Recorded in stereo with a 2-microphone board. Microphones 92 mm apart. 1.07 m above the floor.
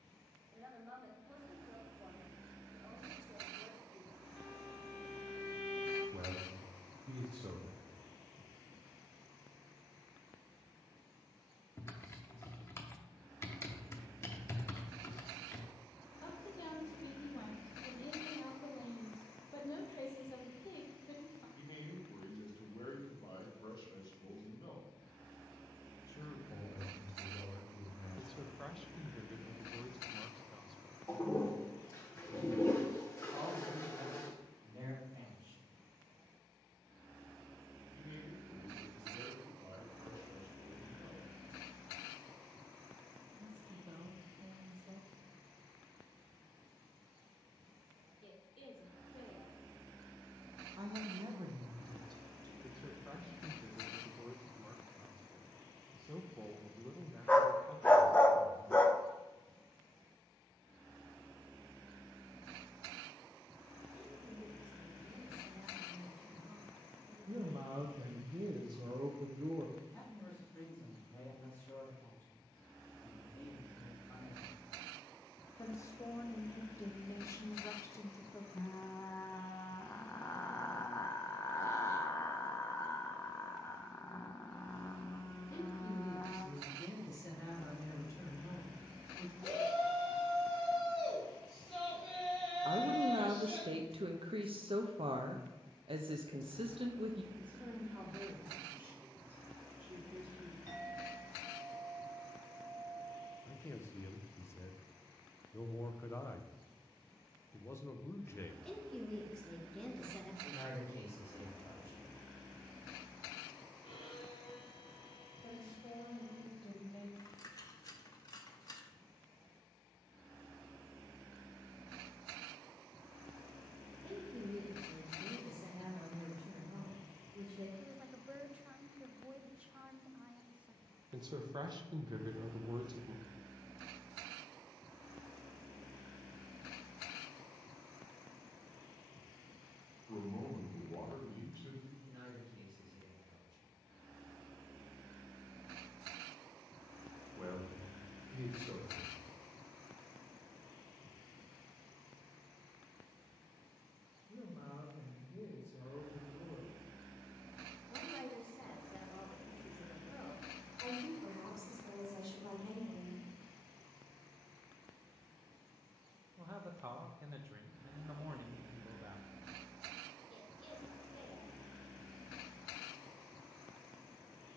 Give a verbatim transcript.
Well, be it so. Up the down street he went, and in and out the lanes, but no traces of the pig could he find. He made inquiries as to where he could buy fresh vegetables and milk. Sir, Paul asked Mister Weller, who was now so fresh and vivid with the words of Mark's gospel. All vegetables near finished. He made inquiries as to where he could buy fresh vegetables and milk. Must he go? Naomi said. It isn't fair. I have never known it. It's so fresh and vivid with the words of Mark's gospel, so full of little natural touches. Your mouth and his are open doors. Have mercy, prison, I am not sure about it, and please don't punish me. Then scorn and indignation rushed into the If you need to sleep again, to sit down on your return home. Stop it! I will allow the state to increase so far as is consistent with you. Considering how very handsome she is, she appears to be. I can't see him, he said. No more could I. It wasn't a blue jay. In a few weeks, they began to set up larger cases in Flushing. Then scorn and indignation. In a few weeks, they began to set out on their return home, which they. He was like a bird trying to avoid the charmed eye of the sun. And so fresh and vivid are the words of. For a moment, the water leaps into. In either case, is it approaching? Well, be it so. Your mouth and his are open doors. One writer says that of all the countries in the world, I think perhaps this place I should like anywhere. We'll have a talk and a drink, and in the morning we can go back. It isn't fair.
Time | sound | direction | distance
0.5 | a woman speaking | 20° right (ahead or behind) | 1.3 m
4.4 | a violin | 5° right (ahead or behind) | 1.2 m
6.1 | a man speaking | 60° right (ahead or behind) | 0.6 m
11.8 | typing on a keyboard | 30° left (ahead or behind) | 0.6 m
16.2 | a woman speaking | 40° left (ahead or behind) | 0.9 m
21.6 | a man speaking | 50° left (ahead or behind) | 1.3 m
26.1 | a man speaking | 40° left (ahead or behind) | 0.8 m
28.2 | a man speaking | 5° left (ahead or behind) | 0.5 m
31.1 | a toilet flushing | 30° left (ahead or behind) | 0.8 m
33.3 | a man speaking | 45° right (ahead or behind) | 2.5 m
37.9 | a man speaking | 40° right (ahead or behind) | 3 m
43.4 | a woman speaking | 50° right (ahead or behind) | 0.7 m
48.2 | a woman speaking | 80° left | 1.5 m
50.8 | a woman speaking | 45° right (ahead or behind) | 0.9 m
52.6 | a man speaking | 5° right (ahead or behind) | 0.5 m
57.3 | a dog barking | 15° left (ahead or behind) | 0.6 m
63.9 | a woman speaking | 20° right (ahead or behind) | 1.3 m
67.3 | a man speaking | 45° right (ahead or behind) | 0.6 m
69.8 | a man speaking | 20° left (ahead or behind) | 2 m
75.6 | a woman speaking | 30° left (ahead or behind) | 0.6 m
78.5 | frying | 30° left (ahead or behind) | 0.5 m
85.5 | a woman speaking | 30° left (ahead or behind) | 2.5 m
89.4 | a shout | centre (ahead or behind) | 2.5 m
92.7 | a woman speaking | 75° right (ahead or behind) | 0.5 m
97.3 | a woman speaking | 20° right (ahead or behind) | 1.7 m
100.7 | a clink | 45° right (ahead or behind) | 3 m
103.5 | a man speaking | 30° left (ahead or behind) | 0.5 m
108.7 | a woman speaking | 5° left (ahead or behind) | 1.2 m
110.4 | a man speaking | 20° left (ahead or behind) | 3 m
113.8 | a violin | 65° left (ahead or behind) | 2 m
115.4 | a woman speaking | 80° left | 1.8 m
117.2 | a dropped coin | 40° left (ahead or behind) | 0.6 m
124.0 | a woman speaking | 45° right (ahead or behind) | 1.4 m
127.8 | a woman speaking | 15° right (ahead or behind) | 0.6 m
131.1 | a man speaking | 50° right (ahead or behind) | 0.7 m
140.1 | a man speaking | 40° left (ahead or behind) | 1.3 m
142.0 | a man speaking | 50° right (ahead or behind) | 2.5 m
147.4 | a man speaking | 20° right (ahead or behind) | 1.4 m
154.3 | a man speaking | 25° left (ahead or behind) | 1.2 m
157.9 | a woman speaking | 10° left (ahead or behind) | 1.2 m
160.8 | a woman speaking | 40° right (ahead or behind) | 3 m
166.4 | a man speaking | 25° right (ahead or behind) | 0.6 m
170.3 | a woman speaking | 60° left (ahead or behind) | 1.6 m